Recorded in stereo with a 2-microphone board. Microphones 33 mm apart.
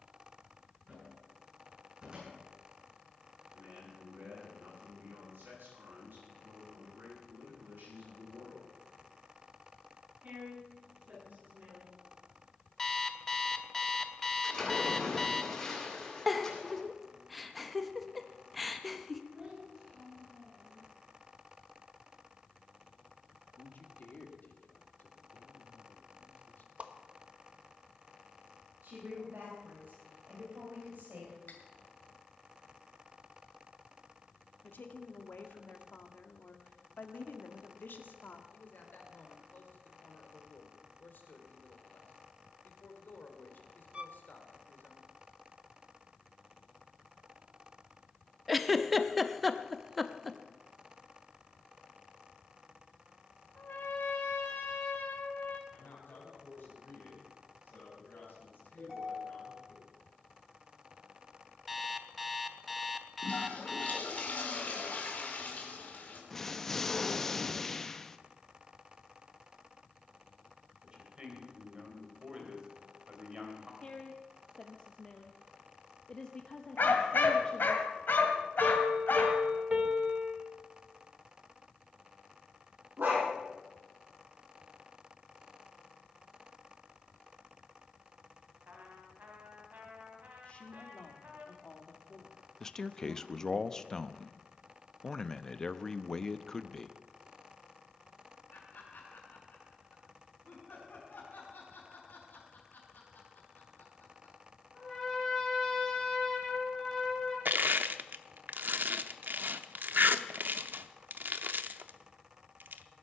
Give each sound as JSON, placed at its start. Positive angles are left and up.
{"t": 0.9, "sound": "a cupboard door", "side_deg": -30, "distance_m": 9.5}
{"t": 3.5, "sound": "a man speaking", "side_deg": -85, "distance_m": 9.0}
{"t": 10.2, "sound": "a woman speaking", "side_deg": -65, "distance_m": 9.0}
{"t": 12.8, "sound": "an alarm clock", "side_deg": 10, "distance_m": 1.1}
{"t": 14.4, "sound": "a splash", "side_deg": 20, "distance_m": 8.0}
{"t": 16.3, "sound": "a giggle", "side_deg": 0, "distance_m": 1.0}
{"t": 19.3, "sound": "a child speaking", "side_deg": -30, "distance_m": 7.0}
{"t": 23.6, "sound": "a man speaking", "side_deg": 65, "distance_m": 2.0}
{"t": 26.8, "sound": "a whoosh", "side_deg": -40, "distance_m": 1.1}
{"t": 28.8, "sound": "a woman speaking", "side_deg": -70, "distance_m": 4.0}
{"t": 31.5, "sound": "cutlery clinking", "side_deg": 60, "distance_m": 2.5}
{"t": 34.6, "sound": "a woman speaking", "side_deg": 75, "distance_m": 1.5}
{"t": 38.5, "sound": "a man speaking", "side_deg": 75, "distance_m": 2.5}
{"t": 43.9, "sound": "a violin", "side_deg": -35, "distance_m": 0.7}
{"t": 48.5, "sound": "a giggle", "side_deg": 0, "distance_m": 0.7}
{"t": 53.6, "sound": "a trumpet", "side_deg": 85, "distance_m": 2.5}
{"t": 55.7, "sound": "a man speaking", "side_deg": 80, "distance_m": 5.5}
{"t": 58.8, "sound": "a ringtone", "side_deg": 30, "distance_m": 7.0}
{"t": 61.7, "sound": "an alarm clock", "side_deg": 0, "distance_m": 0.9}
{"t": 63.2, "sound": "a toilet flushing", "side_deg": 50, "distance_m": 3.5}
{"t": 66.3, "sound": "an explosion", "side_deg": 10, "distance_m": 0.7}
{"t": 70.8, "sound": "a man speaking", "side_deg": -25, "distance_m": 3.5}
{"t": 73.8, "sound": "a woman speaking", "side_deg": 30, "distance_m": 1.0}
{"t": 76.8, "sound": "a dog barking", "side_deg": 70, "distance_m": 1.8}
{"t": 78.6, "sound": "a piano", "side_deg": -35, "distance_m": 2.0}
{"t": 83.0, "sound": "a dog barking", "side_deg": -70, "distance_m": 9.5}
{"t": 88.7, "sound": "a trumpet", "side_deg": -60, "distance_m": 2.5}
{"t": 90.5, "sound": "a woman speaking", "side_deg": 40, "distance_m": 1.5}
{"t": 92.6, "sound": "a man speaking", "side_deg": 20, "distance_m": 0.6}
{"t": 98.5, "sound": "laughter", "side_deg": 65, "distance_m": 5.0}
{"t": 104.8, "sound": "a trumpet", "side_deg": 20, "distance_m": 4.0}
{"t": 107.5, "sound": "crushing", "side_deg": -70, "distance_m": 0.7}